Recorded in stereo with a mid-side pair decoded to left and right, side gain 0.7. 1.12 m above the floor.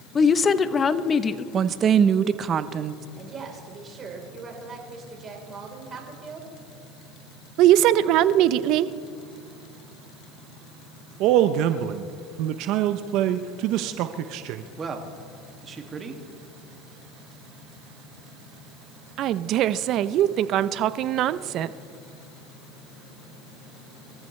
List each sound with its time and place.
0.1 s a woman speaking: 25° left, 0.8 m
1.5 s a woman speaking: 40° right, 0.8 m
3.1 s a woman speaking: 35° right, 4 m
7.6 s a woman speaking: 60° right, 0.6 m
11.2 s a man speaking: 60° right, 0.7 m
14.8 s a man speaking: 30° right, 2 m
19.2 s a woman speaking: 55° right, 0.6 m